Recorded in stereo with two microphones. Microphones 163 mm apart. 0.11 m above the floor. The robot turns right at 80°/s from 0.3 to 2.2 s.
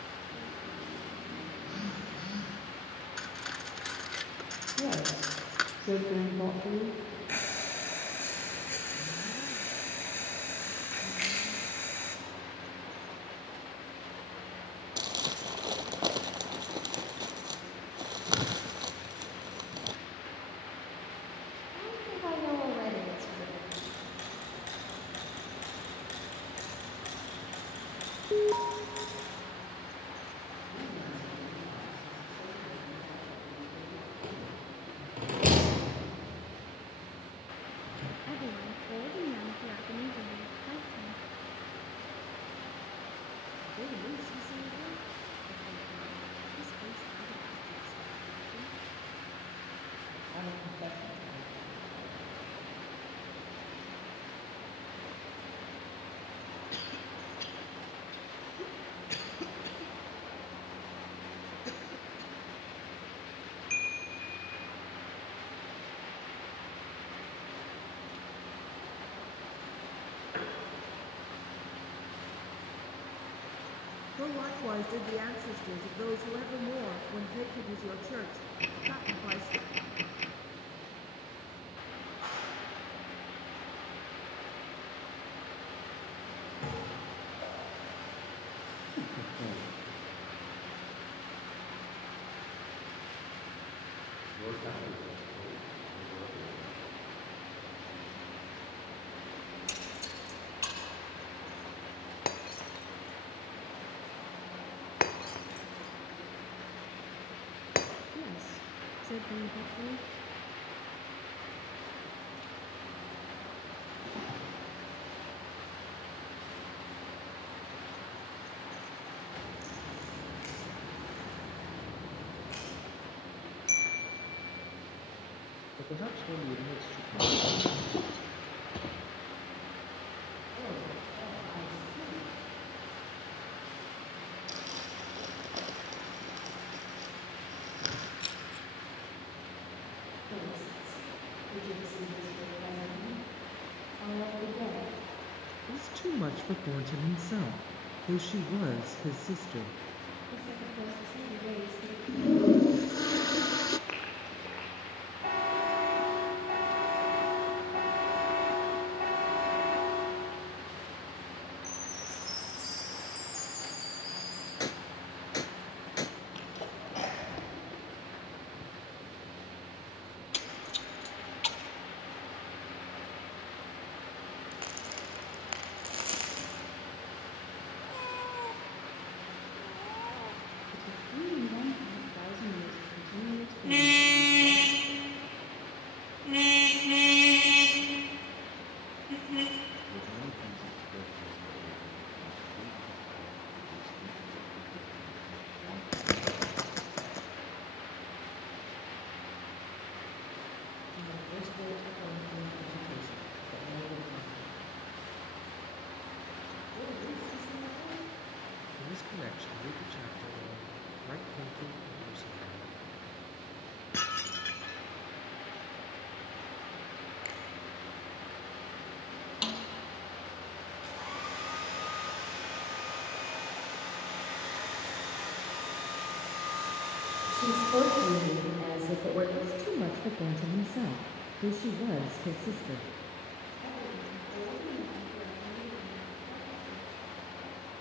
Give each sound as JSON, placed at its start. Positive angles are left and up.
{"t": 1.5, "sound": "a phone buzzing", "azimuth_deg": -20, "distance_m": 5.5}
{"t": 3.2, "sound": "cutlery clinking", "side_deg": 5, "distance_m": 0.7}
{"t": 4.8, "sound": "a woman speaking", "side_deg": 15, "distance_m": 3.5}
{"t": 7.3, "sound": "breathing", "side_deg": 15, "distance_m": 1.3}
{"t": 11.2, "sound": "keys jangling", "side_deg": 0, "distance_m": 5.5}
{"t": 15.0, "sound": "crumpling", "side_deg": -30, "distance_m": 0.8}
{"t": 21.8, "sound": "a woman speaking", "side_deg": 0, "distance_m": 6.0}
{"t": 23.7, "sound": "ticking", "side_deg": 55, "distance_m": 4.5}
{"t": 28.3, "sound": "an alarm", "side_deg": -20, "distance_m": 0.8}
{"t": 30.7, "sound": "a man speaking", "side_deg": 60, "distance_m": 7.5}
{"t": 34.2, "sound": "a rattle", "side_deg": -60, "distance_m": 2.0}
{"t": 38.3, "sound": "a woman speaking", "side_deg": 15, "distance_m": 1.2}
{"t": 43.6, "sound": "a woman speaking", "side_deg": -20, "distance_m": 1.4}
{"t": 50.1, "sound": "a woman speaking", "side_deg": -45, "distance_m": 5.0}
{"t": 56.7, "sound": "a cough", "side_deg": 20, "distance_m": 1.5}
{"t": 63.7, "sound": "a chime", "side_deg": 5, "distance_m": 1.6}
{"t": 70.3, "sound": "a piano", "side_deg": -80, "distance_m": 5.0}
{"t": 74.2, "sound": "a woman speaking", "side_deg": -20, "distance_m": 1.4}
{"t": 78.6, "sound": "ticking", "side_deg": -50, "distance_m": 0.8}
{"t": 82.2, "sound": "a clap", "side_deg": -40, "distance_m": 7.0}
{"t": 86.6, "sound": "dishes clattering", "side_deg": 70, "distance_m": 6.0}
{"t": 88.7, "sound": "laughter", "side_deg": 65, "distance_m": 3.0}
{"t": 94.4, "sound": "a man speaking", "side_deg": 20, "distance_m": 4.5}
{"t": 99.5, "sound": "a splash", "side_deg": -20, "distance_m": 2.5}
{"t": 102.3, "sound": "breaking glass", "side_deg": 80, "distance_m": 1.1}
{"t": 108.2, "sound": "a woman speaking", "side_deg": 20, "distance_m": 1.2}
{"t": 114.0, "sound": "a splash", "side_deg": -35, "distance_m": 5.0}
{"t": 119.3, "sound": "a crack", "side_deg": 20, "distance_m": 4.0}
{"t": 123.7, "sound": "a chime", "side_deg": -25, "distance_m": 1.5}
{"t": 125.8, "sound": "a man speaking", "side_deg": 30, "distance_m": 2.0}
{"t": 127.1, "sound": "breaking glass", "side_deg": 35, "distance_m": 1.1}
{"t": 130.5, "sound": "a woman speaking", "side_deg": -5, "distance_m": 9.0}
{"t": 134.5, "sound": "crumpling", "side_deg": -55, "distance_m": 1.8}
{"t": 138.2, "sound": "keys jangling", "side_deg": 35, "distance_m": 1.1}
{"t": 140.3, "sound": "a woman speaking", "side_deg": 25, "distance_m": 8.0}
{"t": 145.7, "sound": "a woman speaking", "side_deg": 0, "distance_m": 1.2}
{"t": 150.3, "sound": "a woman speaking", "side_deg": -50, "distance_m": 3.0}
{"t": 152.1, "sound": "a toilet flushing", "side_deg": 25, "distance_m": 0.5}
{"t": 153.9, "sound": "a gasp", "side_deg": 15, "distance_m": 3.5}
{"t": 155.2, "sound": "a buzzer", "side_deg": -80, "distance_m": 5.0}
{"t": 161.6, "sound": "a chime", "side_deg": 45, "distance_m": 9.5}
{"t": 164.6, "sound": "a gunshot", "side_deg": 25, "distance_m": 0.7}
{"t": 166.3, "sound": "a sneeze", "side_deg": 50, "distance_m": 4.0}
{"t": 170.1, "sound": "a splash", "side_deg": 45, "distance_m": 1.0}
{"t": 174.5, "sound": "a crack", "side_deg": -35, "distance_m": 1.7}
{"t": 177.8, "sound": "a cat meowing", "side_deg": 30, "distance_m": 1.1}
{"t": 180.7, "sound": "a woman speaking", "side_deg": 55, "distance_m": 3.5}
{"t": 183.7, "sound": "a car horn", "side_deg": -10, "distance_m": 4.0}
{"t": 189.9, "sound": "a man speaking", "side_deg": -5, "distance_m": 3.5}
{"t": 195.9, "sound": "a bird", "side_deg": 20, "distance_m": 1.2}
{"t": 201.0, "sound": "a woman speaking", "side_deg": 70, "distance_m": 4.5}
{"t": 206.6, "sound": "a woman speaking", "side_deg": 65, "distance_m": 6.5}
{"t": 208.8, "sound": "a man speaking", "side_deg": -5, "distance_m": 2.0}
{"t": 213.9, "sound": "dishes clattering", "side_deg": 15, "distance_m": 0.9}
{"t": 217.2, "sound": "a finger snap", "side_deg": -35, "distance_m": 2.0}
{"t": 219.4, "sound": "a snare drum", "side_deg": -5, "distance_m": 2.0}
{"t": 220.8, "sound": "a hair dryer", "side_deg": -5, "distance_m": 6.5}
{"t": 227.3, "sound": "a woman speaking", "side_deg": -20, "distance_m": 7.0}
{"t": 229.3, "sound": "a woman speaking", "side_deg": -20, "distance_m": 1.5}
{"t": 233.6, "sound": "a woman speaking", "side_deg": 75, "distance_m": 7.0}